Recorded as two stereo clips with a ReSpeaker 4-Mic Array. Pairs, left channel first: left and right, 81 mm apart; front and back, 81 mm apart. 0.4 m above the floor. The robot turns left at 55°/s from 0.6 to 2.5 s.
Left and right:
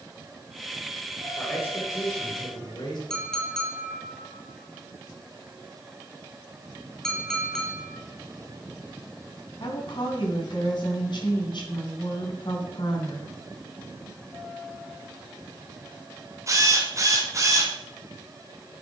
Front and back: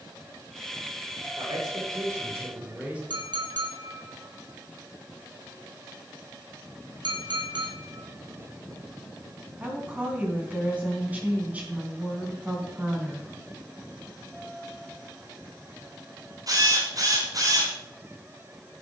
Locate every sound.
1.4 s a man speaking: 170° left, 5.5 m; by 3.0 s 110° left, 5.5 m
3.1 s a clink: 175° left, 3 m
9.6 s a woman speaking: 110° left, 3.5 m
16.5 s a drill: 140° right, 3.5 m